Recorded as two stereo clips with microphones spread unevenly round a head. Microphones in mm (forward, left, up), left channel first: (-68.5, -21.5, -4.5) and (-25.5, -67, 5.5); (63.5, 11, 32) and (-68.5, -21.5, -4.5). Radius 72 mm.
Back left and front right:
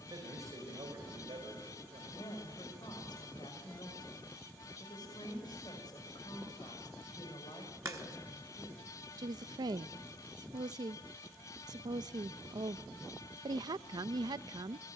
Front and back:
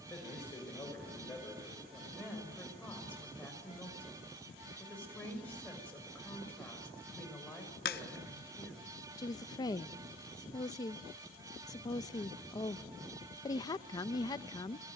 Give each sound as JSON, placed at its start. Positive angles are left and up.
{"t": 0.1, "sound": "a man speaking", "azimuth_deg": -60, "distance_m": 5.5}
{"t": 2.1, "sound": "a woman speaking", "azimuth_deg": 95, "distance_m": 5.5}
{"t": 7.8, "sound": "a crack", "azimuth_deg": 15, "distance_m": 1.1}
{"t": 9.2, "sound": "a woman speaking", "azimuth_deg": -50, "distance_m": 0.7}